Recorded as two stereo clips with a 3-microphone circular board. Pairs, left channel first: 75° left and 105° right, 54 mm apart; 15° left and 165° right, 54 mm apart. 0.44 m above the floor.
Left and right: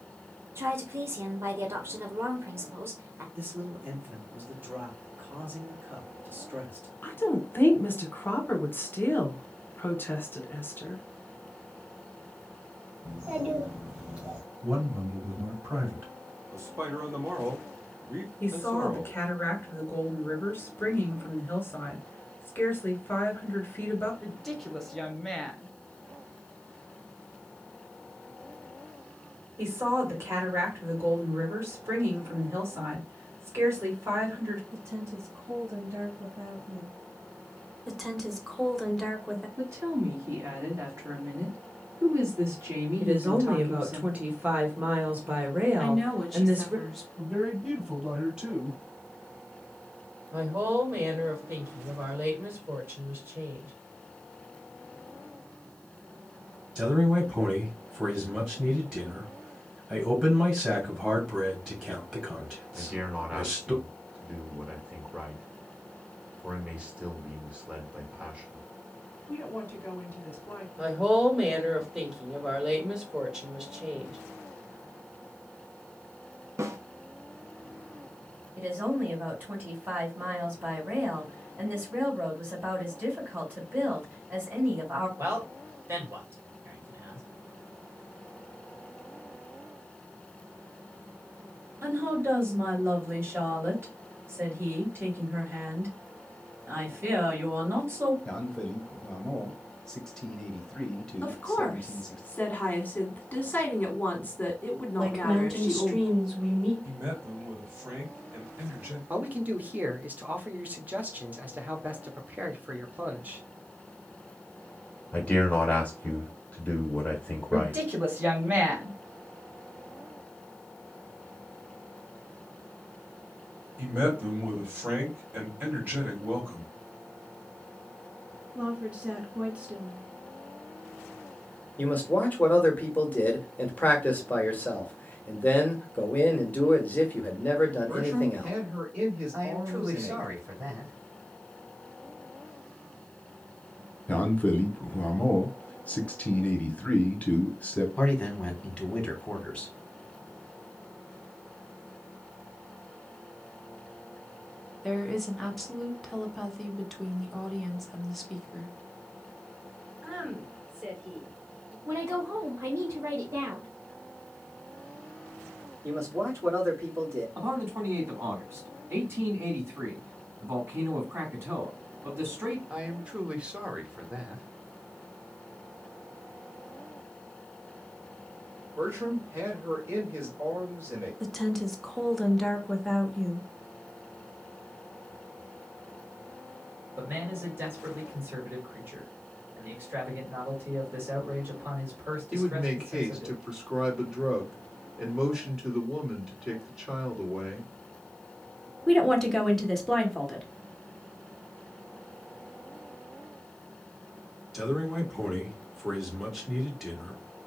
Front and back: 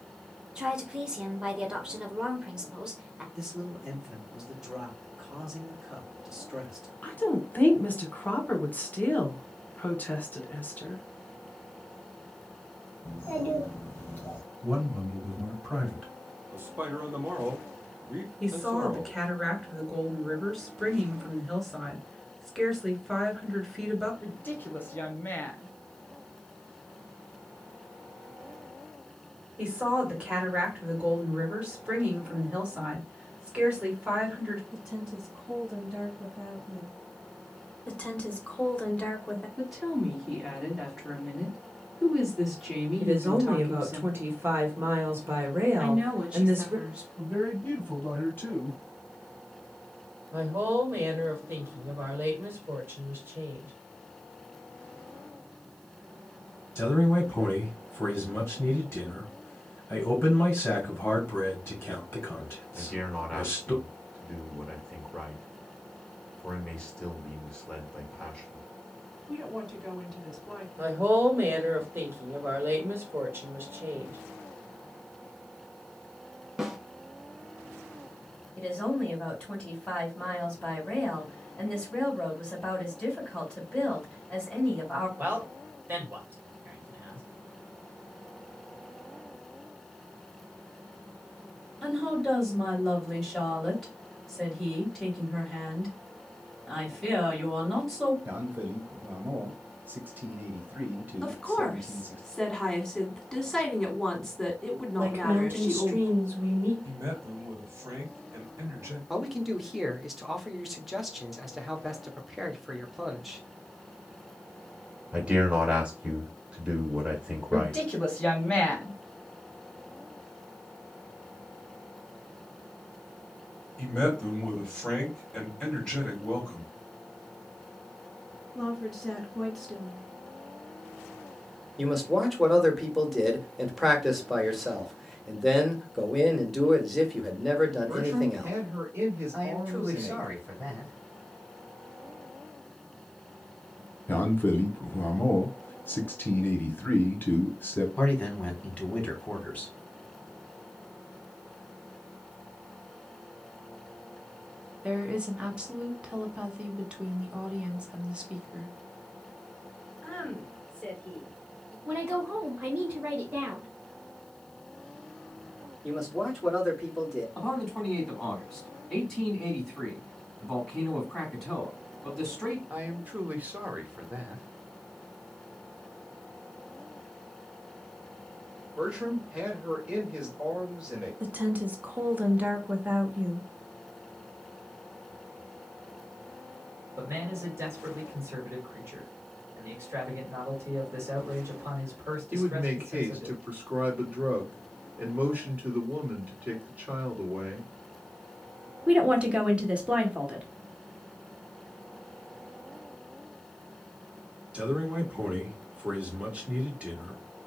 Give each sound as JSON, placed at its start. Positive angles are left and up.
{"t": 0.6, "sound": "a woman speaking", "azimuth_deg": -90, "distance_m": 1.1}
{"t": 3.4, "sound": "a man speaking", "azimuth_deg": -90, "distance_m": 1.7}
{"t": 7.0, "sound": "a woman speaking", "azimuth_deg": 55, "distance_m": 1.0}
{"t": 13.1, "sound": "a child speaking", "azimuth_deg": -40, "distance_m": 1.7}
{"t": 14.6, "sound": "a man speaking", "azimuth_deg": -70, "distance_m": 3.0}
{"t": 16.5, "sound": "a man speaking", "azimuth_deg": -120, "distance_m": 1.4}
{"t": 18.4, "sound": "a woman speaking", "azimuth_deg": 100, "distance_m": 1.6}
{"t": 24.2, "sound": "a woman speaking", "azimuth_deg": -10, "distance_m": 1.1}
{"t": 29.6, "sound": "a woman speaking", "azimuth_deg": -100, "distance_m": 2.0}
{"t": 34.7, "sound": "a woman speaking", "azimuth_deg": -95, "distance_m": 2.5}
{"t": 37.9, "sound": "a woman speaking", "azimuth_deg": -15, "distance_m": 1.2}
{"t": 39.6, "sound": "a woman speaking", "azimuth_deg": -75, "distance_m": 2.5}
{"t": 43.0, "sound": "a woman speaking", "azimuth_deg": -150, "distance_m": 1.1}
{"t": 45.8, "sound": "a woman speaking", "azimuth_deg": 165, "distance_m": 1.2}
{"t": 47.2, "sound": "a man speaking", "azimuth_deg": -30, "distance_m": 3.0}
{"t": 50.3, "sound": "a woman speaking", "azimuth_deg": -135, "distance_m": 2.0}
{"t": 56.8, "sound": "a man speaking", "azimuth_deg": -35, "distance_m": 2.0}
{"t": 62.7, "sound": "a man speaking", "azimuth_deg": -50, "distance_m": 1.5}
{"t": 69.3, "sound": "a woman speaking", "azimuth_deg": 120, "distance_m": 1.7}
{"t": 70.8, "sound": "a woman speaking", "azimuth_deg": 180, "distance_m": 1.5}
{"t": 76.6, "sound": "a snare drum", "azimuth_deg": -80, "distance_m": 0.8}
{"t": 78.6, "sound": "a woman speaking", "azimuth_deg": -55, "distance_m": 3.0}
{"t": 85.2, "sound": "a man speaking", "azimuth_deg": -125, "distance_m": 1.9}
{"t": 91.8, "sound": "a woman speaking", "azimuth_deg": -65, "distance_m": 2.5}
{"t": 98.2, "sound": "a man speaking", "azimuth_deg": 150, "distance_m": 1.3}
{"t": 101.2, "sound": "a woman speaking", "azimuth_deg": 90, "distance_m": 1.5}
{"t": 105.0, "sound": "a woman speaking", "azimuth_deg": 175, "distance_m": 1.6}
{"t": 106.8, "sound": "a man speaking", "azimuth_deg": -145, "distance_m": 2.0}
{"t": 109.1, "sound": "a man speaking", "azimuth_deg": -75, "distance_m": 0.9}
{"t": 115.1, "sound": "a man speaking", "azimuth_deg": 130, "distance_m": 1.3}
{"t": 117.5, "sound": "a woman speaking", "azimuth_deg": -55, "distance_m": 2.0}
{"t": 123.8, "sound": "a man speaking", "azimuth_deg": -55, "distance_m": 2.0}
{"t": 128.6, "sound": "a woman speaking", "azimuth_deg": -65, "distance_m": 0.8}
{"t": 131.8, "sound": "a man speaking", "azimuth_deg": 105, "distance_m": 1.0}
{"t": 137.9, "sound": "a man speaking", "azimuth_deg": -165, "distance_m": 1.5}
{"t": 139.3, "sound": "a man speaking", "azimuth_deg": -105, "distance_m": 2.5}
{"t": 144.1, "sound": "a man speaking", "azimuth_deg": 30, "distance_m": 1.0}
{"t": 148.0, "sound": "a man speaking", "azimuth_deg": 30, "distance_m": 1.2}
{"t": 154.8, "sound": "a woman speaking", "azimuth_deg": 155, "distance_m": 0.9}
{"t": 160.0, "sound": "a woman speaking", "azimuth_deg": -35, "distance_m": 1.4}
{"t": 161.8, "sound": "a woman speaking", "azimuth_deg": -105, "distance_m": 1.3}
{"t": 165.8, "sound": "a man speaking", "azimuth_deg": -70, "distance_m": 2.5}
{"t": 167.3, "sound": "a man speaking", "azimuth_deg": -65, "distance_m": 3.0}
{"t": 172.7, "sound": "a man speaking", "azimuth_deg": -150, "distance_m": 0.9}
{"t": 178.8, "sound": "a man speaking", "azimuth_deg": -95, "distance_m": 1.8}
{"t": 181.2, "sound": "a woman speaking", "azimuth_deg": 160, "distance_m": 0.9}
{"t": 187.0, "sound": "a man speaking", "azimuth_deg": -145, "distance_m": 1.9}
{"t": 192.3, "sound": "a man speaking", "azimuth_deg": -175, "distance_m": 1.5}
{"t": 198.9, "sound": "a woman speaking", "azimuth_deg": 155, "distance_m": 1.0}
{"t": 204.5, "sound": "a man speaking", "azimuth_deg": 175, "distance_m": 1.2}